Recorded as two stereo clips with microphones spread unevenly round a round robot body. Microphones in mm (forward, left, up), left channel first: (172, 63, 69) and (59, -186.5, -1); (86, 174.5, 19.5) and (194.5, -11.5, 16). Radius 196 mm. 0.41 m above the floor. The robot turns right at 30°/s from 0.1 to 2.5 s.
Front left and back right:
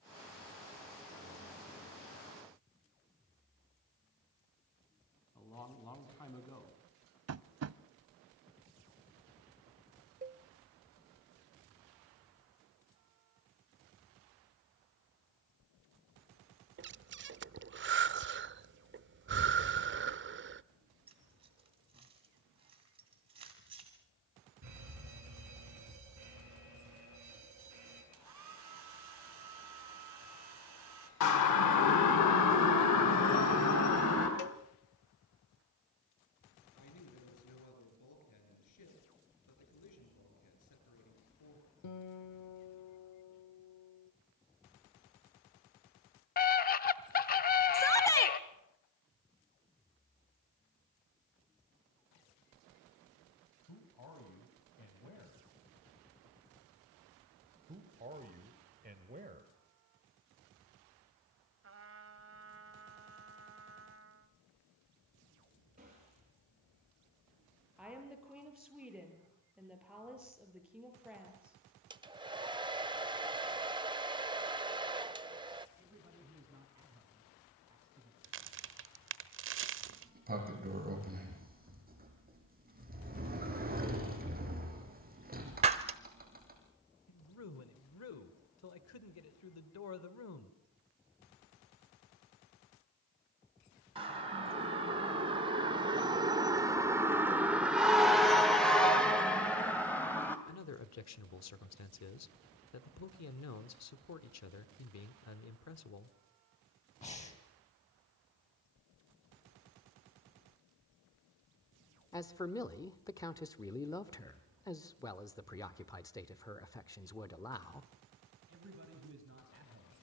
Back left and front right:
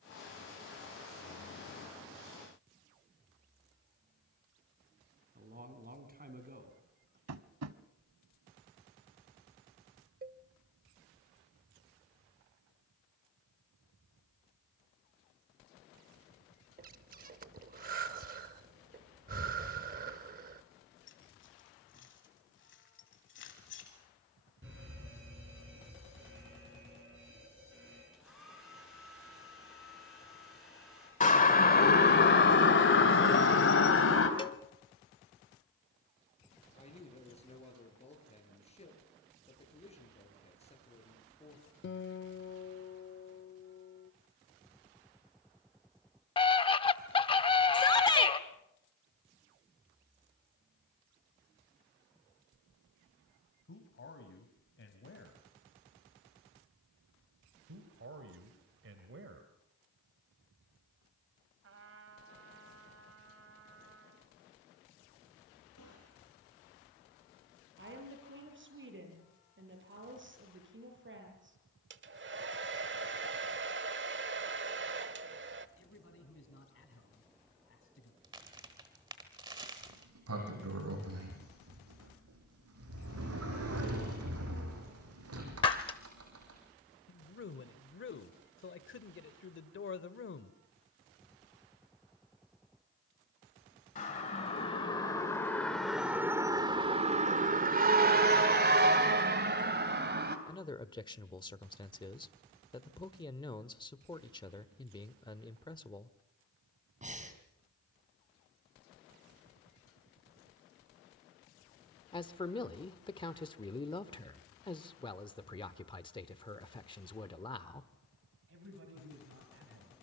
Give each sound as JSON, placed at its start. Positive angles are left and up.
{"t": 5.3, "sound": "a man speaking", "azimuth_deg": -10, "distance_m": 4.0}
{"t": 7.3, "sound": "tapping", "azimuth_deg": -75, "distance_m": 0.7}
{"t": 10.2, "sound": "a cowbell", "azimuth_deg": -85, "distance_m": 0.7}
{"t": 16.8, "sound": "breathing", "azimuth_deg": -105, "distance_m": 0.5}
{"t": 21.1, "sound": "keys jangling", "azimuth_deg": 175, "distance_m": 1.6}
{"t": 24.6, "sound": "an alarm", "azimuth_deg": -115, "distance_m": 7.5}
{"t": 28.1, "sound": "a hair dryer", "azimuth_deg": -150, "distance_m": 3.0}
{"t": 31.2, "sound": "a siren", "azimuth_deg": 75, "distance_m": 2.5}
{"t": 34.4, "sound": "a cowbell", "azimuth_deg": 50, "distance_m": 1.0}
{"t": 36.8, "sound": "a man speaking", "azimuth_deg": 60, "distance_m": 9.0}
{"t": 41.8, "sound": "a guitar", "azimuth_deg": 90, "distance_m": 0.7}
{"t": 46.4, "sound": "a scream", "azimuth_deg": 110, "distance_m": 0.8}
{"t": 47.7, "sound": "a shout", "azimuth_deg": 165, "distance_m": 1.3}
{"t": 53.7, "sound": "a man speaking", "azimuth_deg": 95, "distance_m": 3.0}
{"t": 57.7, "sound": "a man speaking", "azimuth_deg": -65, "distance_m": 2.0}
{"t": 61.6, "sound": "a trumpet", "azimuth_deg": -85, "distance_m": 1.8}
{"t": 65.8, "sound": "a gunshot", "azimuth_deg": 175, "distance_m": 4.0}
{"t": 67.8, "sound": "a woman speaking", "azimuth_deg": -30, "distance_m": 8.5}
{"t": 71.9, "sound": "a hair dryer", "azimuth_deg": -55, "distance_m": 1.1}
{"t": 75.8, "sound": "a man speaking", "azimuth_deg": 170, "distance_m": 3.5}
{"t": 78.2, "sound": "a crack", "azimuth_deg": -130, "distance_m": 1.0}
{"t": 79.8, "sound": "a sliding door", "azimuth_deg": -55, "distance_m": 5.5}
{"t": 85.6, "sound": "breaking glass", "azimuth_deg": -170, "distance_m": 0.7}
{"t": 87.1, "sound": "a man speaking", "azimuth_deg": 110, "distance_m": 1.4}
{"t": 94.0, "sound": "a siren", "azimuth_deg": -175, "distance_m": 2.0}
{"t": 100.5, "sound": "a man speaking", "azimuth_deg": 55, "distance_m": 1.4}
{"t": 107.0, "sound": "breathing", "azimuth_deg": -5, "distance_m": 3.5}
{"t": 112.1, "sound": "a man speaking", "azimuth_deg": 160, "distance_m": 0.8}
{"t": 118.5, "sound": "a man speaking", "azimuth_deg": -85, "distance_m": 3.5}